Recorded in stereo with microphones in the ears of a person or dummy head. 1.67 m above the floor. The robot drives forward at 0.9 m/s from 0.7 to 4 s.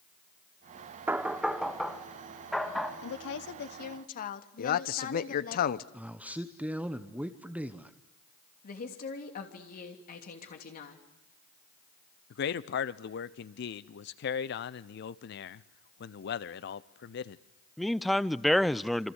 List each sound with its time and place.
1.1 s knocking: 10° right (ahead or behind), 0.6 m; by 2.9 s 5° right (ahead or behind), 2 m
3.0 s a woman speaking: 70° left (ahead or behind), 0.9 m; by 5.6 s 45° left (ahead or behind), 1.2 m
4.6 s a man speaking: 50° left (ahead or behind), 0.9 m
5.9 s a man speaking: 10° right (ahead or behind), 1.0 m
8.6 s a woman speaking: 45° left (ahead or behind), 3 m
12.3 s a man speaking: 55° left (ahead or behind), 0.8 m
17.8 s a man speaking: centre (ahead or behind), 0.6 m